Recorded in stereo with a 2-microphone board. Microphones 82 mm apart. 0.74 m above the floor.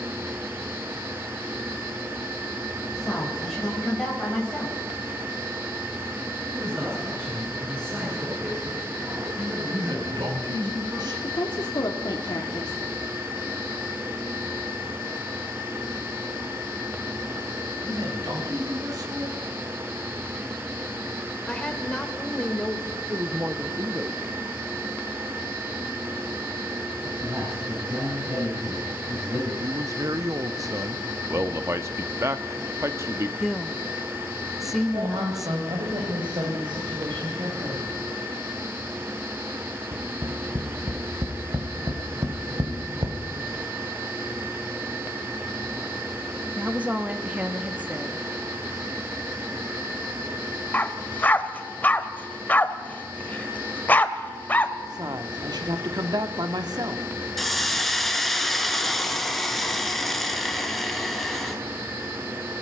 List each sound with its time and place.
2.9 s a woman speaking: centre (ahead or behind), 4 m; by 4.8 s 10° left (ahead or behind), 5 m
6.5 s a man speaking: 30° right (ahead or behind), 8 m
9.7 s a man speaking: 60° right (ahead or behind), 4.5 m
11.2 s a woman speaking: 65° left (ahead or behind), 1.6 m
17.8 s a man speaking: 50° right (ahead or behind), 4.5 m
21.5 s a woman speaking: 10° left (ahead or behind), 2.5 m
23.1 s a woman speaking: 25° right (ahead or behind), 0.8 m
27.1 s a man speaking: 30° right (ahead or behind), 5.5 m
29.6 s a man speaking: 45° right (ahead or behind), 1.1 m
31.3 s a man speaking: 35° right (ahead or behind), 1.1 m
33.4 s a woman speaking: 5° right (ahead or behind), 0.9 m
34.9 s a woman speaking: 80° right, 3.5 m
39.9 s tapping: 65° right (ahead or behind), 3 m
46.6 s a woman speaking: 15° right (ahead or behind), 1.2 m
50.7 s a dog barking: 20° left (ahead or behind), 1.1 m
54.9 s a woman speaking: 55° right (ahead or behind), 1.3 m
57.4 s a hiss: centre (ahead or behind), 1.8 m